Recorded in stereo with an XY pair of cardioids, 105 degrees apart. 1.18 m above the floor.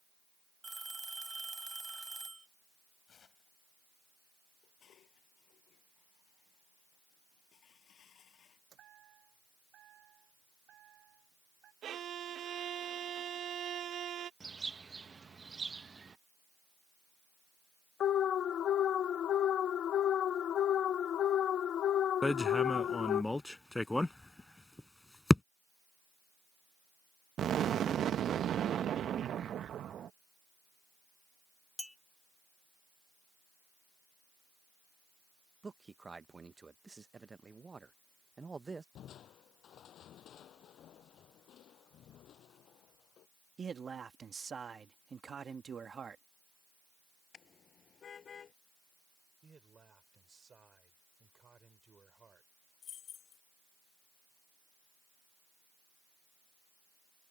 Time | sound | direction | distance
0.6 | a phone ringing | 20° right | ?
3.1 | tearing paper | 50° left | ?
4.6 | dishes clattering | 65° left | ?
8.7 | a chime | 70° right | ?
11.8 | a violin | 60° right | ?
14.4 | a bird | 30° right | ?
18.0 | an alarm | 60° left | ?
22.2 | hammering | 15° left | ?
27.4 | an explosion | 60° right | ?
31.8 | a clink | 5° left | ?
35.6 | a man speaking | 25° right | ?
39.0 | crushing | 65° left | ?
43.6 | a man speaking | 40° right | ?
47.3 | a car horn | 45° left | ?
49.4 | a man speaking | 35° right | ?
52.8 | keys jangling | 60° left | ?